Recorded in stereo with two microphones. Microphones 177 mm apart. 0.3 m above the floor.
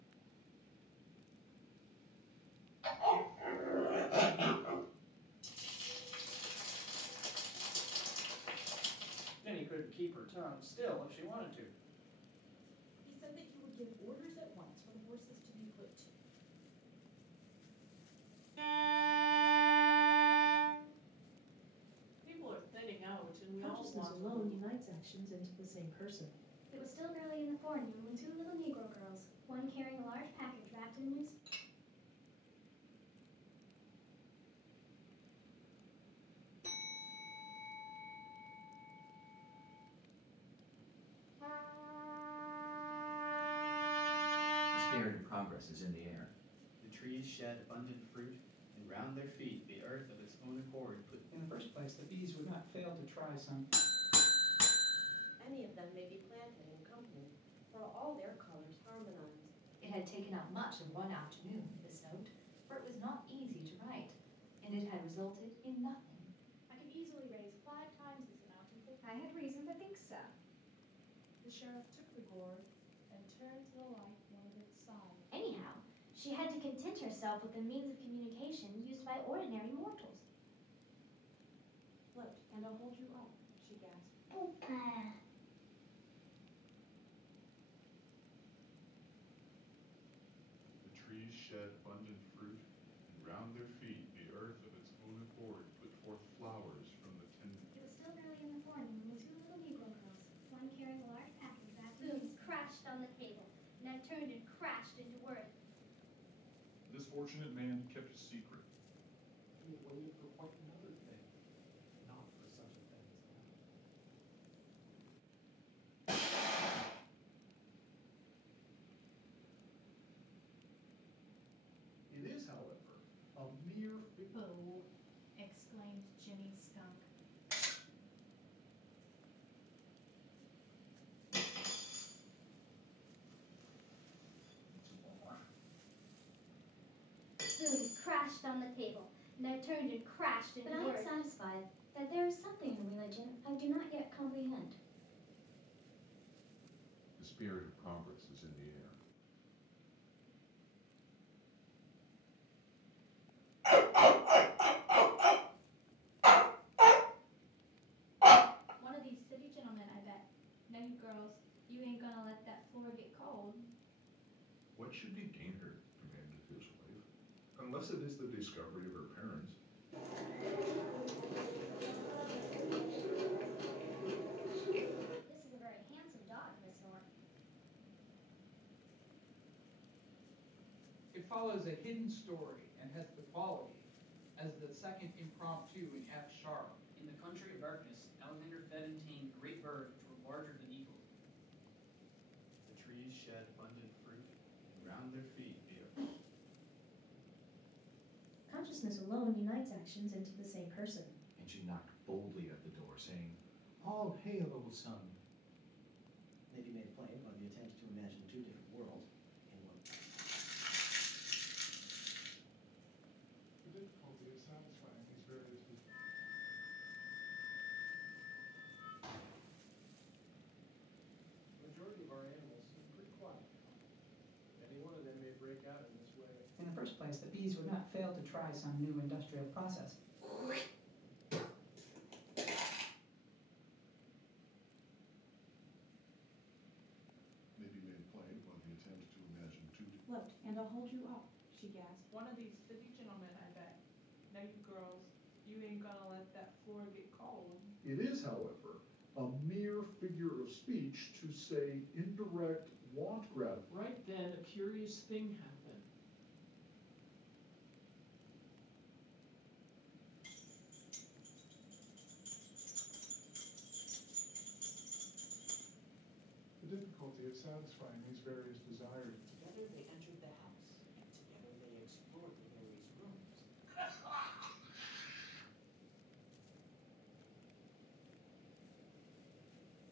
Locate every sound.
2.8 s a zipper: 30° left (ahead or behind), 1.2 m
5.4 s frying: 30° left (ahead or behind), 0.8 m
9.4 s a man speaking: 5° left (ahead or behind), 1.4 m
13.1 s a woman speaking: 10° left (ahead or behind), 1.1 m
18.6 s a violin: 70° right (ahead or behind), 0.5 m
22.2 s a woman speaking: 45° right (ahead or behind), 1.7 m
23.6 s a woman speaking: 40° right (ahead or behind), 2.0 m
26.7 s a woman speaking: 25° right (ahead or behind), 1.2 m
31.5 s a clink: 30° right (ahead or behind), 0.6 m
36.6 s a bell: 40° right (ahead or behind), 1.4 m
41.4 s a trumpet: 20° right (ahead or behind), 1.3 m
44.7 s a man speaking: 15° right (ahead or behind), 1.4 m
46.8 s a man speaking: 15° left (ahead or behind), 1.0 m
51.3 s a man speaking: 30° right (ahead or behind), 1.2 m
53.7 s a buzzer: 10° left (ahead or behind), 1.1 m
55.4 s a woman speaking: centre (ahead or behind), 1.6 m
59.8 s a woman speaking: 30° right (ahead or behind), 1.7 m
66.7 s a woman speaking: 20° right (ahead or behind), 1.0 m
69.0 s a woman speaking: 10° right (ahead or behind), 1.5 m
71.4 s a woman speaking: 20° left (ahead or behind), 0.9 m
75.3 s a woman speaking: 15° right (ahead or behind), 1.3 m
82.1 s a woman speaking: 20° right (ahead or behind), 1.8 m
84.3 s a child speaking: 60° left (ahead or behind), 0.9 m
90.8 s a man speaking: 50° right (ahead or behind), 1.9 m
97.7 s a woman speaking: 55° right (ahead or behind), 1.8 m
102.0 s a woman speaking: 30° right (ahead or behind), 1.8 m
106.9 s a man speaking: 35° right (ahead or behind), 1.7 m
109.6 s a man speaking: 10° right (ahead or behind), 1.8 m
116.1 s an explosion: 45° left (ahead or behind), 0.8 m
122.1 s a man speaking: 20° left (ahead or behind), 1.3 m
124.3 s a woman speaking: 45° left (ahead or behind), 1.4 m
127.5 s a camera shutter: 15° right (ahead or behind), 1.8 m
131.3 s cutlery clinking: 15° left (ahead or behind), 0.6 m
137.6 s a woman speaking: 20° right (ahead or behind), 1.1 m
140.7 s a woman speaking: 25° left (ahead or behind), 1.2 m
147.2 s a man speaking: 25° left (ahead or behind), 0.9 m
153.6 s a dog barking: 35° right (ahead or behind), 1.7 m
158.8 s a woman speaking: 40° left (ahead or behind), 1.4 m
164.8 s a man speaking: 5° left (ahead or behind), 1.1 m
169.9 s chewing: 65° right (ahead or behind), 0.7 m
175.3 s a woman speaking: 25° right (ahead or behind), 1.3 m
181.1 s a woman speaking: 35° right (ahead or behind), 1.7 m
187.0 s a man speaking: centre (ahead or behind), 1.6 m
192.7 s a man speaking: 25° right (ahead or behind), 1.2 m
196.0 s a whoosh: 25° right (ahead or behind), 1.7 m
198.5 s a woman speaking: 15° left (ahead or behind), 1.1 m
201.4 s a man speaking: 45° right (ahead or behind), 1.5 m
206.5 s a man speaking: 40° right (ahead or behind), 1.3 m
209.8 s crumpling: 70° left (ahead or behind), 0.6 m
213.6 s a man speaking: 20° left (ahead or behind), 1.2 m
215.9 s a flute: 10° left (ahead or behind), 1.1 m
219.0 s a gunshot: 30° right (ahead or behind), 0.6 m
221.5 s a man speaking: 25° left (ahead or behind), 1.4 m
226.6 s a man speaking: 20° right (ahead or behind), 0.9 m
230.2 s throat clearing: 50° right (ahead or behind), 1.8 m
231.8 s a pop: 35° right (ahead or behind), 0.6 m
237.6 s a man speaking: 5° left (ahead or behind), 1.0 m
240.1 s a woman speaking: 10° right (ahead or behind), 1.7 m
242.1 s a woman speaking: 10° left (ahead or behind), 1.0 m
247.8 s a man speaking: 20° right (ahead or behind), 1.0 m
253.7 s a woman speaking: 30° left (ahead or behind), 1.2 m
260.2 s keys jangling: 45° right (ahead or behind), 1.4 m
266.6 s a man speaking: 30° right (ahead or behind), 1.5 m
269.3 s a man speaking: 30° right (ahead or behind), 1.0 m
273.7 s a cough: 35° right (ahead or behind), 1.6 m